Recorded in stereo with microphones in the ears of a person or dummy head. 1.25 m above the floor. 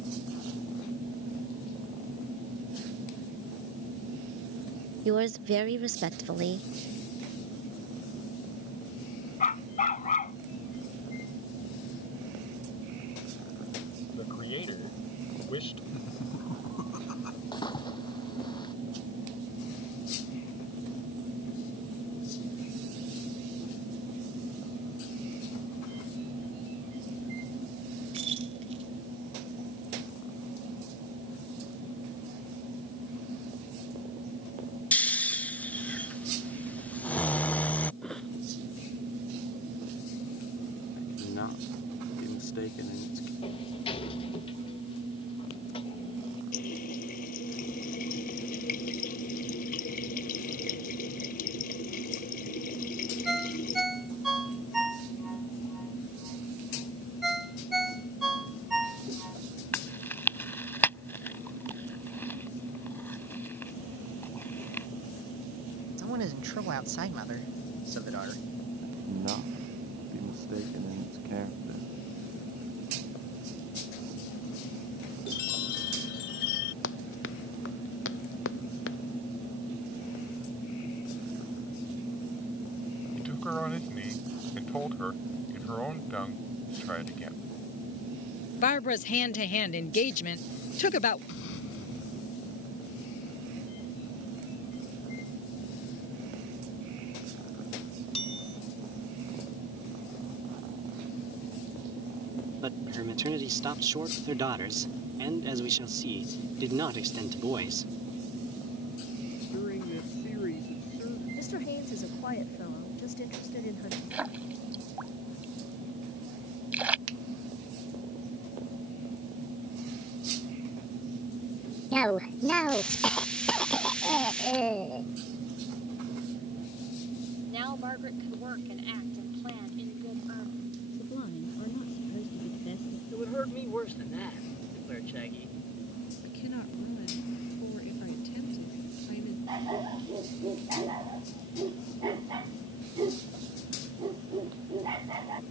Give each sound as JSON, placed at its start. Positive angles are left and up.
{"t": 5.0, "sound": "a woman speaking", "side_deg": -60}
{"t": 9.4, "sound": "a dog barking", "side_deg": 40}
{"t": 14.2, "sound": "a man speaking", "side_deg": 25}
{"t": 15.9, "sound": "laughter", "side_deg": 85}
{"t": 17.5, "sound": "a splash", "side_deg": 20}
{"t": 28.1, "sound": "keys jangling", "side_deg": -30}
{"t": 34.9, "sound": "snoring", "side_deg": 5}
{"t": 38.0, "sound": "a thud", "side_deg": 5}
{"t": 41.0, "sound": "a man speaking", "side_deg": 55}
{"t": 43.4, "sound": "a sliding door", "side_deg": 30}
{"t": 46.5, "sound": "a running tap", "side_deg": 45}
{"t": 53.2, "sound": "a ringtone", "side_deg": 0}
{"t": 59.7, "sound": "chewing", "side_deg": 10}
{"t": 66.0, "sound": "a man speaking", "side_deg": -75}
{"t": 68.8, "sound": "a man speaking", "side_deg": -50}
{"t": 75.3, "sound": "a chime", "side_deg": 45}
{"t": 76.8, "sound": "running footsteps", "side_deg": 60}
{"t": 83.2, "sound": "a man speaking", "side_deg": 0}
{"t": 88.6, "sound": "a woman speaking", "side_deg": 40}
{"t": 91.3, "sound": "an explosion", "side_deg": 60}
{"t": 98.2, "sound": "a chime", "side_deg": 25}
{"t": 102.6, "sound": "a man speaking", "side_deg": -20}
{"t": 109.5, "sound": "a woman speaking", "side_deg": 50}
{"t": 111.4, "sound": "a woman speaking", "side_deg": 45}
{"t": 114.1, "sound": "a splash", "side_deg": -10}
{"t": 117.1, "sound": "a finger snap", "side_deg": -75}
{"t": 121.9, "sound": "a cough", "side_deg": 0}
{"t": 127.5, "sound": "a woman speaking", "side_deg": -30}
{"t": 131.0, "sound": "a woman speaking", "side_deg": 35}
{"t": 133.1, "sound": "a man speaking", "side_deg": 5}
{"t": 136.2, "sound": "a woman speaking", "side_deg": 85}
{"t": 139.5, "sound": "a dog barking", "side_deg": -25}